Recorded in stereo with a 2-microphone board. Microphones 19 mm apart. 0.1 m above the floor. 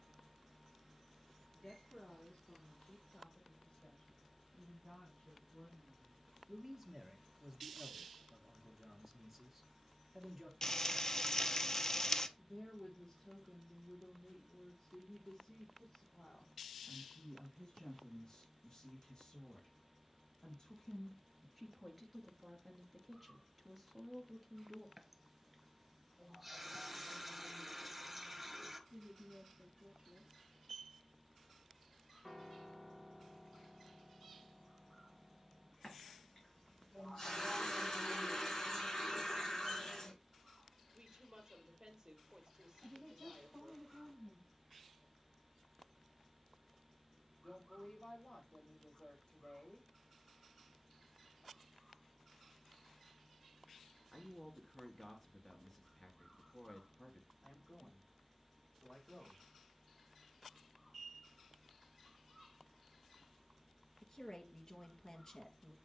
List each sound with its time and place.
1.5 s a woman speaking: 60° left (ahead or behind), 2 m; by 6.3 s 65° left (ahead or behind), 4.5 m
6.5 s a man speaking: 15° right (ahead or behind), 1.9 m
10.6 s frying: 30° left (ahead or behind), 0.7 m
12.4 s a woman speaking: 30° left (ahead or behind), 4 m
16.9 s a woman speaking: 40° left (ahead or behind), 4 m
21.6 s a woman speaking: 5° left (ahead or behind), 1.9 m
25.0 s a running tap: 10° right (ahead or behind), 1.2 m
28.9 s a woman speaking: 50° right (ahead or behind), 2 m
32.2 s a piano: 15° left (ahead or behind), 2.5 m
35.8 s a running tap: 25° left (ahead or behind), 5 m
40.9 s a woman speaking: 35° right (ahead or behind), 2 m
42.8 s a woman speaking: 60° left (ahead or behind), 6 m
47.4 s a woman speaking: 40° left (ahead or behind), 6.5 m
54.1 s a man speaking: 20° left (ahead or behind), 1.7 m
57.4 s a man speaking: 35° left (ahead or behind), 6 m
64.0 s a woman speaking: 40° left (ahead or behind), 2 m